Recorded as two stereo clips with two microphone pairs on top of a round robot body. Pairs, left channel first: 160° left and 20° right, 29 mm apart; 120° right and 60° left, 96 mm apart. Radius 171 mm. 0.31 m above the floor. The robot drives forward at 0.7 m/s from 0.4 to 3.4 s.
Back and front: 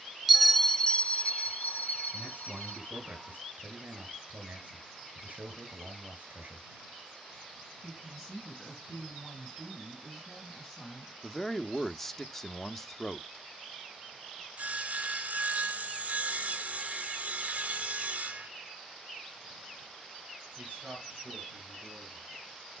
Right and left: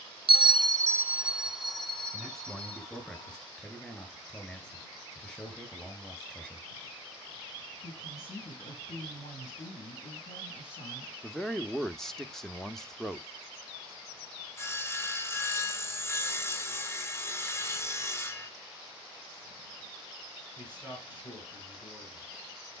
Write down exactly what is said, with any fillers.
The next morning before breakfast, Teddy ran off to tell Nancy, and to show her the long-lost treasure. He conceited of being one's enemy is then a sign. The very word sticks in one's throat. He stopped short in the doorway.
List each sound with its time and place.
0.3 s a bell: 75° left, 0.6 m; by 2.8 s 165° left, 1.7 m
2.1 s a man speaking: 35° right, 4.5 m; by 6.7 s 45° right, 4 m
7.8 s a woman speaking: 110° right, 5 m
11.2 s a man speaking: 155° left, 0.9 m
14.6 s sawing: 55° right, 1.2 m
20.6 s a man speaking: 75° right, 6.5 m